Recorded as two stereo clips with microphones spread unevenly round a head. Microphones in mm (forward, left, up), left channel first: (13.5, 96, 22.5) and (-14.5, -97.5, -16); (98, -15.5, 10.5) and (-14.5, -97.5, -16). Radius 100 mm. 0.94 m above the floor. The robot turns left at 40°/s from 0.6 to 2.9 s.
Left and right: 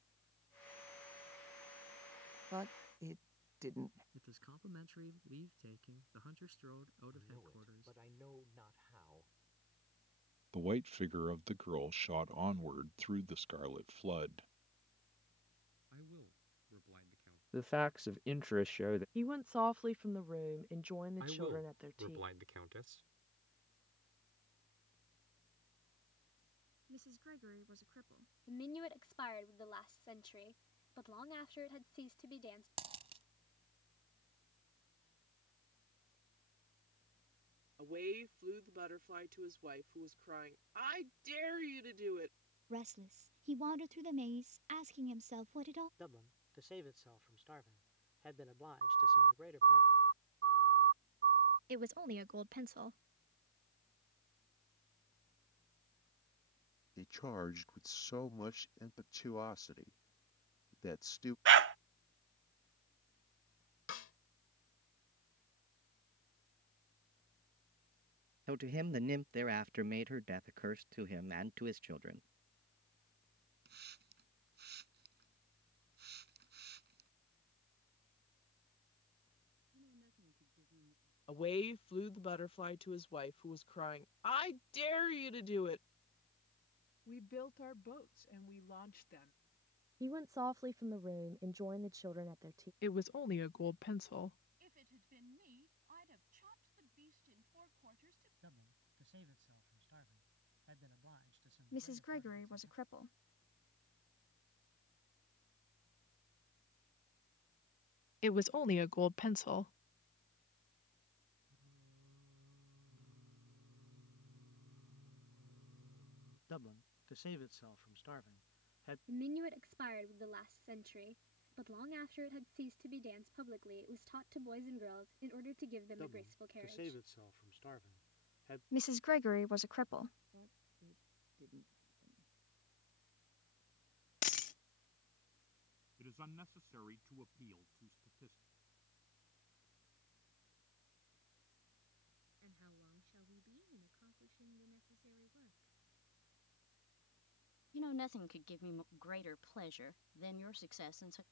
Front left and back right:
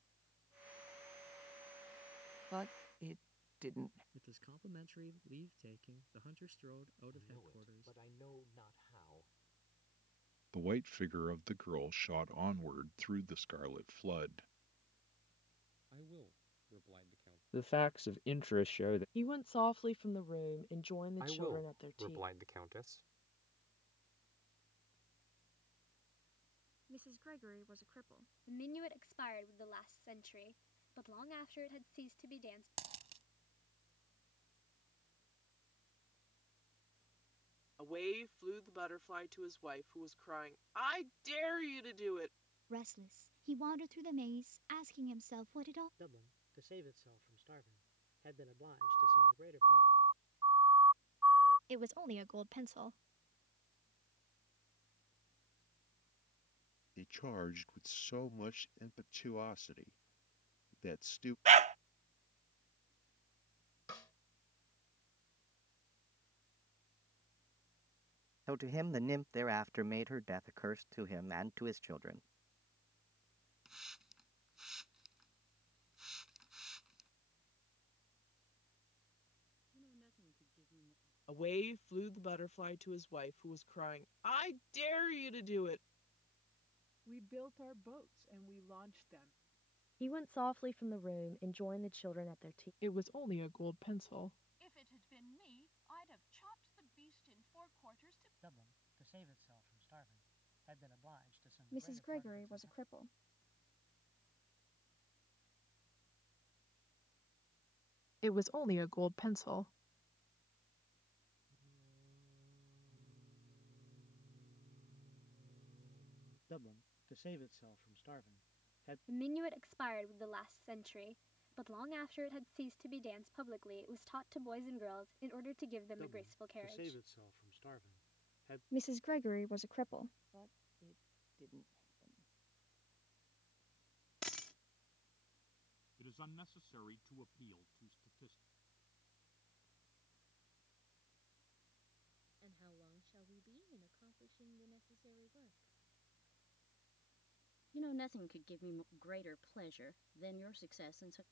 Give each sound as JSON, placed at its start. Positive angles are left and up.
{"t": 2.5, "sound": "a woman speaking", "azimuth_deg": -95}
{"t": 4.1, "sound": "a man speaking", "azimuth_deg": -120}
{"t": 7.1, "sound": "a man speaking", "azimuth_deg": -15}
{"t": 10.5, "sound": "a man speaking", "azimuth_deg": -150}
{"t": 15.9, "sound": "a man speaking", "azimuth_deg": -90}
{"t": 17.5, "sound": "a man speaking", "azimuth_deg": -15}
{"t": 19.1, "sound": "a woman speaking", "azimuth_deg": -20}
{"t": 21.2, "sound": "a man speaking", "azimuth_deg": -80}
{"t": 26.9, "sound": "a woman speaking", "azimuth_deg": -65}
{"t": 28.5, "sound": "a woman speaking", "azimuth_deg": 10}
{"t": 32.8, "sound": "a dropped coin", "azimuth_deg": -155}
{"t": 37.8, "sound": "a woman speaking", "azimuth_deg": -55}
{"t": 42.7, "sound": "a woman speaking", "azimuth_deg": -145}
{"t": 46.0, "sound": "a man speaking", "azimuth_deg": 175}
{"t": 48.8, "sound": "a siren", "azimuth_deg": -135}
{"t": 51.7, "sound": "a woman speaking", "azimuth_deg": -130}
{"t": 57.0, "sound": "a man speaking", "azimuth_deg": 5}
{"t": 61.5, "sound": "a dog barking", "azimuth_deg": -115}
{"t": 63.9, "sound": "a snare drum", "azimuth_deg": 110}
{"t": 68.5, "sound": "a man speaking", "azimuth_deg": -90}
{"t": 73.7, "sound": "a hiss", "azimuth_deg": -55}
{"t": 79.7, "sound": "a woman speaking", "azimuth_deg": -55}
{"t": 81.3, "sound": "a woman speaking", "azimuth_deg": 20}
{"t": 87.1, "sound": "a woman speaking", "azimuth_deg": 130}
{"t": 90.0, "sound": "a woman speaking", "azimuth_deg": -55}
{"t": 92.8, "sound": "a woman speaking", "azimuth_deg": 85}
{"t": 94.6, "sound": "a woman speaking", "azimuth_deg": -45}
{"t": 98.4, "sound": "a man speaking", "azimuth_deg": -65}
{"t": 101.7, "sound": "a woman speaking", "azimuth_deg": 110}
{"t": 108.2, "sound": "a woman speaking", "azimuth_deg": 105}
{"t": 111.5, "sound": "singing", "azimuth_deg": -110}
{"t": 116.5, "sound": "a man speaking", "azimuth_deg": 85}
{"t": 119.1, "sound": "a woman speaking", "azimuth_deg": -60}
{"t": 126.0, "sound": "a man speaking", "azimuth_deg": 35}
{"t": 128.7, "sound": "a woman speaking", "azimuth_deg": 100}
{"t": 130.3, "sound": "a woman speaking", "azimuth_deg": -60}
{"t": 134.2, "sound": "a dropped coin", "azimuth_deg": 115}
{"t": 136.0, "sound": "a man speaking", "azimuth_deg": -20}
{"t": 142.4, "sound": "a woman speaking", "azimuth_deg": -85}
{"t": 147.7, "sound": "a woman speaking", "azimuth_deg": 75}